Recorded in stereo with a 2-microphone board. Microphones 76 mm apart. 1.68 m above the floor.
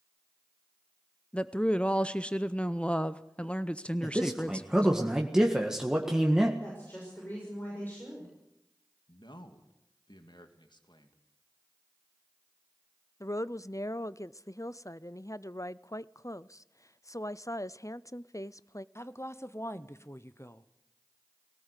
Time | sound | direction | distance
1.3 | a woman speaking | 15° left (ahead or behind) | 0.6 m
4.0 | a man speaking | 5° right (ahead or behind) | 1.8 m
6.6 | a woman speaking | 25° left (ahead or behind) | 6.5 m
9.1 | a man speaking | 75° left (ahead or behind) | 2 m
13.2 | a woman speaking | 45° left (ahead or behind) | 0.5 m
18.9 | a woman speaking | 35° left (ahead or behind) | 1.0 m